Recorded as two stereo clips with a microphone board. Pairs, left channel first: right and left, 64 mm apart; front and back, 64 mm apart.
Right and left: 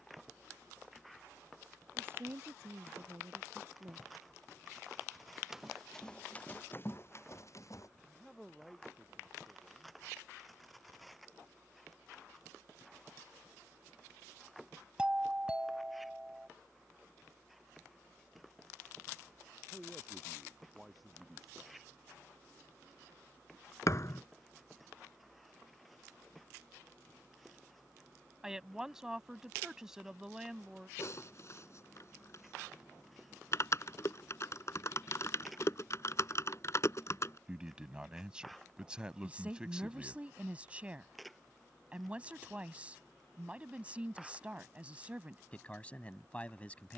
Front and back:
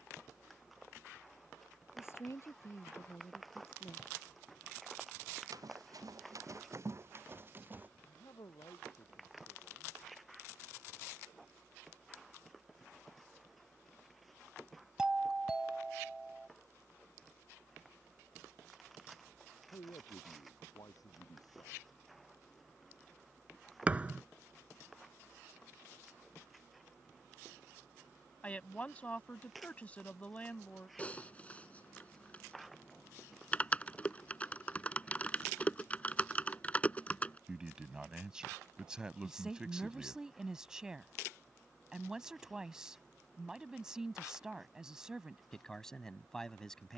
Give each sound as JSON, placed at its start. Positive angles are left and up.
{"t": 2.0, "sound": "a woman speaking", "azimuth_deg": 40}
{"t": 5.5, "sound": "running footsteps", "azimuth_deg": 175}
{"t": 8.1, "sound": "a man speaking", "azimuth_deg": -5}
{"t": 15.0, "sound": "a doorbell", "azimuth_deg": 125}
{"t": 19.7, "sound": "a man speaking", "azimuth_deg": 0}
{"t": 23.9, "sound": "a thud", "azimuth_deg": -115}
{"t": 28.4, "sound": "a woman speaking", "azimuth_deg": 20}
{"t": 31.0, "sound": "typing on a keyboard", "azimuth_deg": -65}
{"t": 37.5, "sound": "a man speaking", "azimuth_deg": 130}
{"t": 39.2, "sound": "a woman speaking", "azimuth_deg": 115}
{"t": 45.5, "sound": "a man speaking", "azimuth_deg": -70}